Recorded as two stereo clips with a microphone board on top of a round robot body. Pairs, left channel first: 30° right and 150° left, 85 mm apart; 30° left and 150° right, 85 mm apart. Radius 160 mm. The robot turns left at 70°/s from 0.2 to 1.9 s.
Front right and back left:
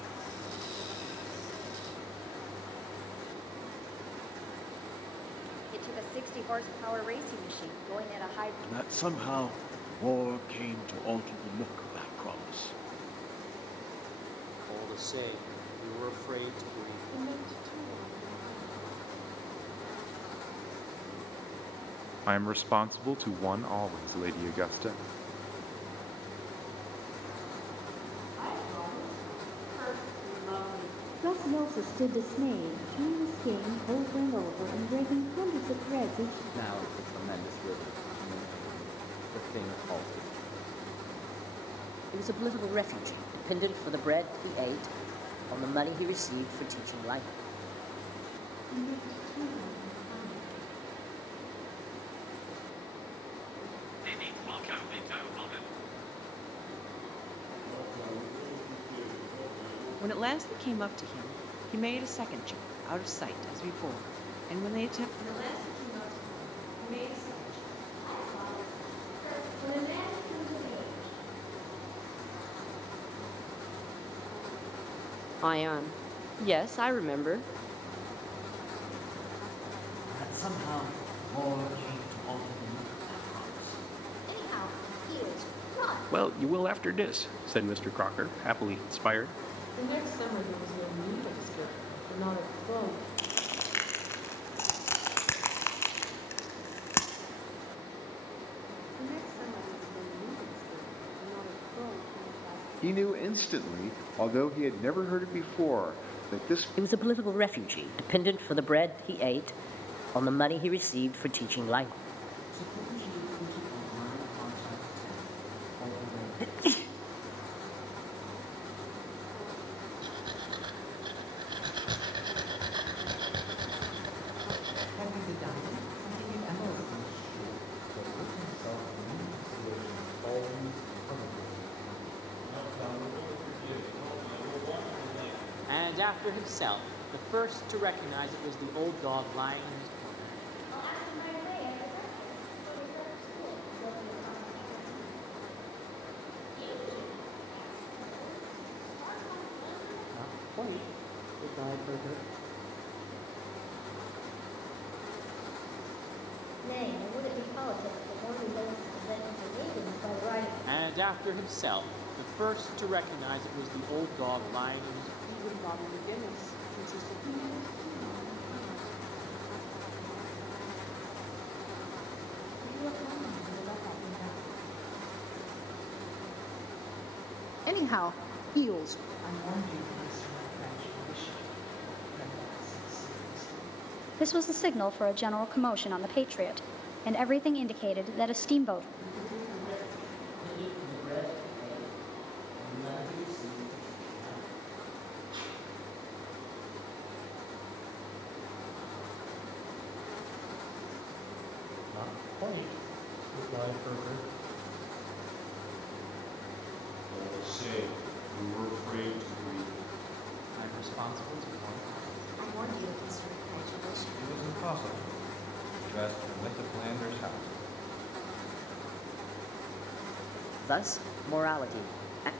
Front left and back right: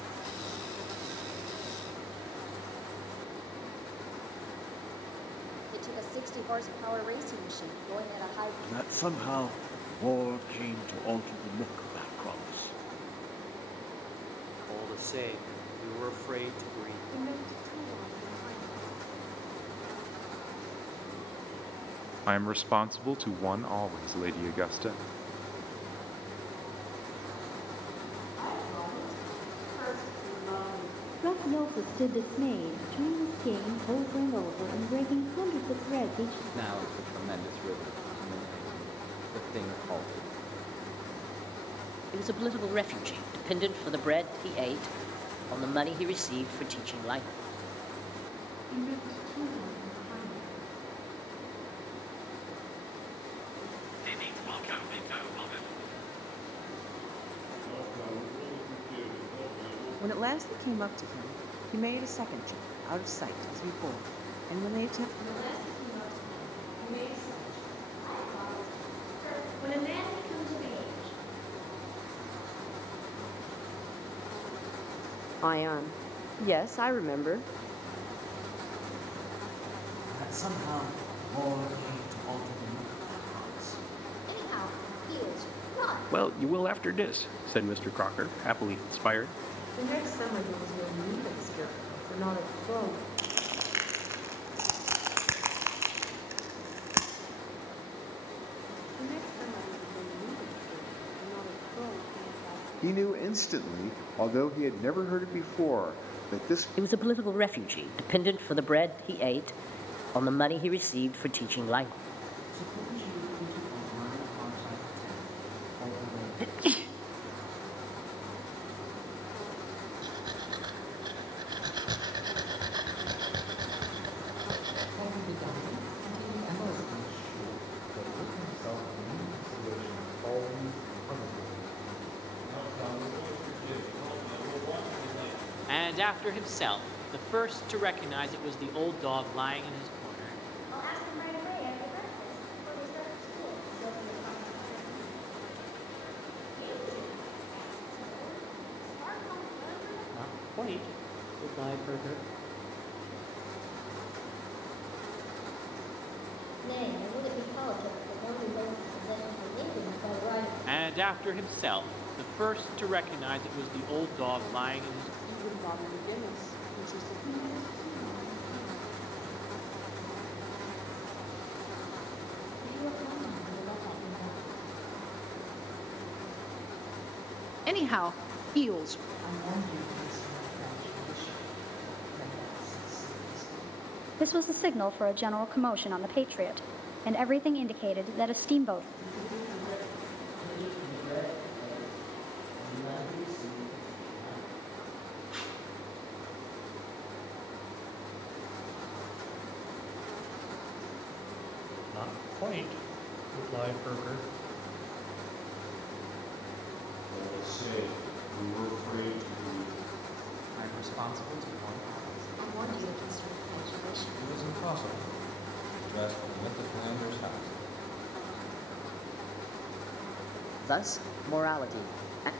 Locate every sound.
5.7 s a woman speaking: 140° right, 1.9 m
8.6 s a man speaking: 20° left, 0.9 m
14.7 s a man speaking: 160° left, 1.8 m
17.1 s a woman speaking: 155° left, 2.0 m
22.3 s a man speaking: 165° left, 0.8 m
28.4 s a woman speaking: 80° left, 7 m
31.2 s a woman speaking: 95° left, 1.6 m
36.5 s a man speaking: 80° right, 1.1 m
42.1 s a man speaking: 130° left, 1.2 m
48.7 s a woman speaking: 70° right, 8 m
54.0 s whispering: 85° left, 1.7 m
57.6 s a man speaking: 125° left, 7.5 m
60.0 s a woman speaking: 130° right, 1.1 m
65.2 s a woman speaking: 65° left, 10 m
68.0 s a woman speaking: 5° right, 8.5 m
69.6 s a woman speaking: 115° left, 10 m
75.4 s a man speaking: 45° left, 0.9 m
80.1 s a man speaking: 100° right, 4 m
84.3 s a woman speaking: straight ahead, 3 m
86.1 s a man speaking: 85° left, 1.0 m
89.7 s a woman speaking: 25° right, 3.5 m
93.2 s crushing: 90° right, 1.3 m
98.9 s a woman speaking: 95° left, 1.8 m
102.8 s a man speaking: 25° left, 1.4 m
106.8 s a man speaking: straight ahead, 0.9 m
112.5 s a man speaking: 90° right, 5.5 m
116.4 s a sneeze: 85° right, 1.1 m
120.0 s breathing: straight behind, 1.3 m
125.0 s a woman speaking: 145° right, 4.5 m
126.5 s a man speaking: 45° right, 3 m
132.4 s a man speaking: 160° left, 5.5 m
135.7 s a man speaking: 115° left, 1.4 m
140.7 s a woman speaking: 20° right, 4 m
146.6 s a woman speaking: 30° right, 5.5 m
150.1 s a man speaking: 120° left, 2 m
156.6 s a woman speaking: 30° left, 3 m
160.7 s a man speaking: 140° left, 1.2 m
165.3 s a woman speaking: 10° left, 2 m
167.2 s a woman speaking: 80° left, 6 m
172.6 s a woman speaking: 20° left, 3.5 m
177.7 s a woman speaking: 55° right, 1.0 m
179.2 s a woman speaking: 100° right, 4.5 m
184.2 s a woman speaking: 95° right, 1.0 m
189.0 s a man speaking: 65° left, 5.5 m
195.3 s tape being pulled: 125° left, 7 m
201.9 s a man speaking: 120° left, 2.5 m
207.1 s a man speaking: 70° left, 6 m
210.6 s a man speaking: 175° left, 4 m
212.4 s a woman speaking: 170° right, 3 m
214.2 s a man speaking: 40° left, 3 m
220.6 s a man speaking: 10° left, 1.2 m